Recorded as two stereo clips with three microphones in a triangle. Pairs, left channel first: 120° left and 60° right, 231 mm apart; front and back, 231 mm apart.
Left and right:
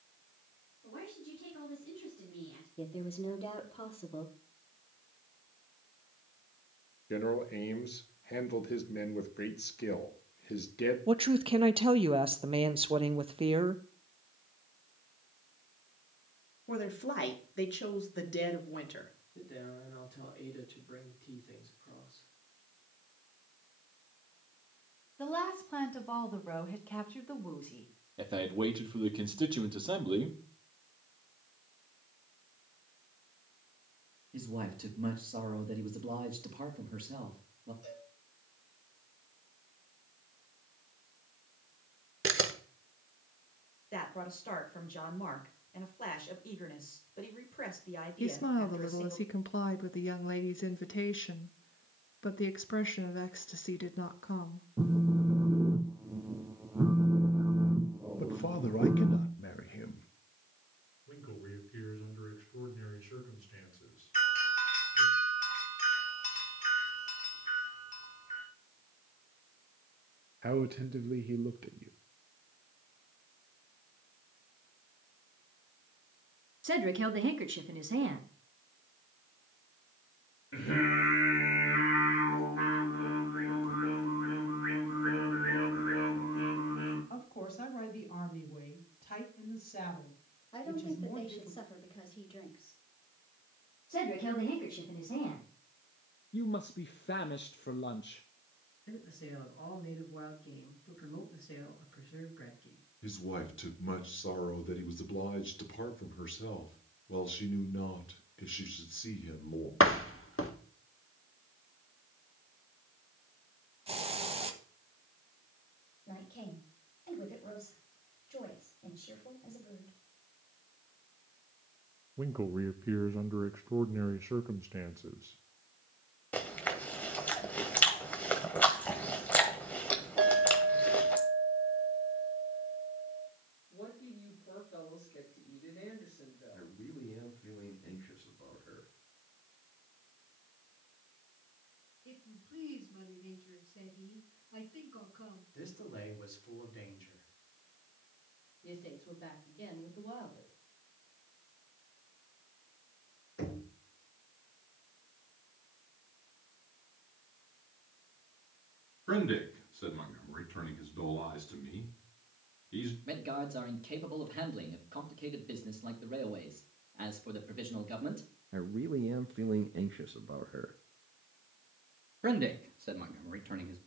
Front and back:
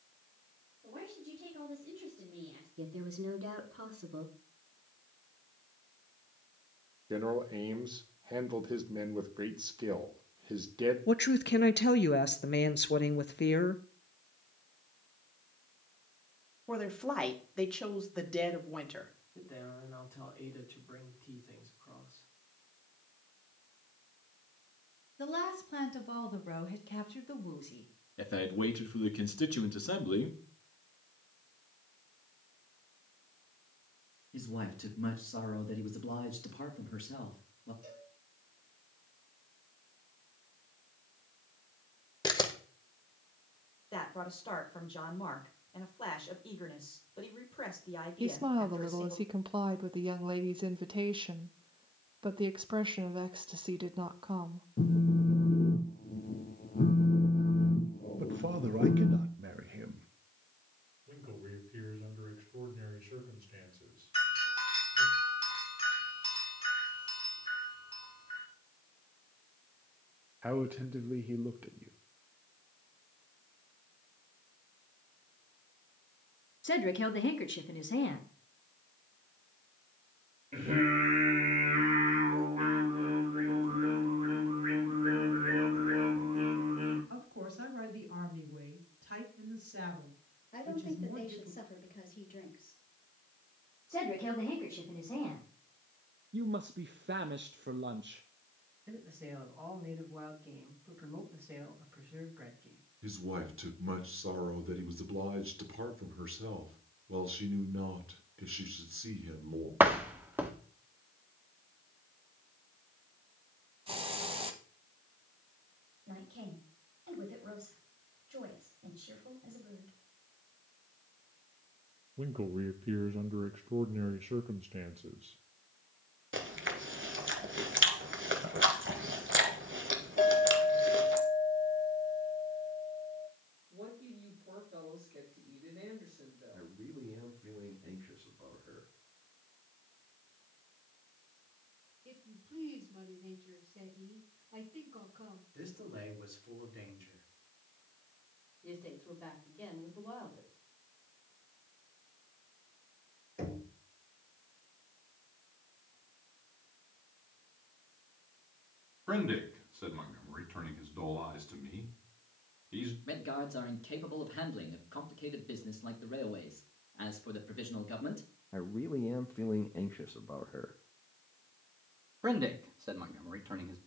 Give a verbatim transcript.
Where did you take all this interest in me? asked. Yet there was no doubt possible. General Ames handled his men with great skill. His dead... What truth can I tell you? asked the man, sweating with fear. For their flight, they chose the dead of winter. Sit down and I'll tell Ada to bring tea things across. The last plant of all the row had captured the woozy. If I had waited for the Constituent Assembly... His wife took much sorrow that he was obliged to part from herself. Well, that brought a start from John Mark and a flash of eagerness, but he repressed the idea. He smiled a little a single... as he complied with the young lady's invitation, but the expression of ecstasy did not come. But, Father, I cannot marry him. Winkle reappears under extraordinary circumstances. How attentively he looked at you. Cedric held the handkerchief in his hand. Of course, I ride the army way, tight in the saddle. I don't think that they should suffer because he drinks. Cedric held the handkerchief in his hand. You must be famished for lunch. Limit the sale of all native wild game, but promote the sale of preserved bred game. His wife took much sorrow that he was obliged to part from herself, while she knew not if she should see him more. Night came, and with it Rosa, joyous and cheerful as a bird. Winkle reappears under extraordinary circumstances. What do you poor fellows get to eat in Andersonville? I really am feeling anxious about her. If you please, Mother Nature, said he, I think I'll come. This delay was full of danger. The estates were back again with the Wilders. Prendick, said Montgomery, turning his dull eyes to me. He's... Red Guards are incapable of handling a complicated business like the railways. As for the provisional government... I really am feeling anxious about her. Prendick, said Montgomery, turning his...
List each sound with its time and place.
0.8 s a woman speaking: 125° left, 5 m
2.8 s a woman speaking: 175° right, 2.0 m
7.1 s a man speaking: 115° left, 1.2 m
11.1 s a woman speaking: 5° right, 0.6 m
16.7 s a woman speaking: 85° left, 2 m
19.4 s a man speaking: 80° left, 6.5 m
25.2 s a woman speaking: 40° left, 2 m
28.2 s a man speaking: 5° left, 1.3 m
34.3 s a man speaking: 15° right, 2 m
37.8 s a cowbell: 125° left, 7 m
42.2 s a camera shutter: 70° right, 1.1 m
43.9 s a man speaking: 70° left, 3 m
48.2 s a woman speaking: 115° left, 0.7 m
54.8 s a phone buzzing: 15° left, 0.6 m
58.2 s a man speaking: 150° left, 0.8 m
61.1 s a man speaking: 130° left, 6.5 m
64.1 s a doorbell: 65° left, 3.5 m
70.4 s a man speaking: 100° right, 0.7 m
76.6 s a woman speaking: 30° right, 1.2 m
80.5 s singing: 125° left, 3.5 m
87.1 s a woman speaking: 170° left, 4.5 m
90.5 s a woman speaking: 55° left, 3.5 m
93.9 s a woman speaking: 75° left, 5.5 m
96.3 s a man speaking: 150° left, 0.5 m
98.9 s a man speaking: 100° left, 7.5 m
103.0 s a man speaking: 150° left, 2.5 m
109.8 s a door slam: 100° left, 1.6 m
113.9 s a hiss: 120° right, 1.1 m
116.1 s a woman speaking: 165° left, 4.5 m
122.2 s a man speaking: 135° right, 0.5 m
126.3 s chewing: 155° right, 1.3 m
130.2 s a clink: 50° right, 0.8 m
133.7 s a woman speaking: 145° left, 5 m
136.5 s a man speaking: 115° left, 5.5 m
142.1 s a woman speaking: 120° left, 8 m
145.5 s a man speaking: 145° left, 5 m
148.6 s a woman speaking: 85° left, 4.5 m
153.4 s knocking: 125° left, 4 m
159.1 s a man speaking: 95° left, 7 m
163.1 s a man speaking: 10° right, 2.5 m
168.5 s a man speaking: 75° right, 0.6 m
172.2 s a man speaking: 110° right, 1.3 m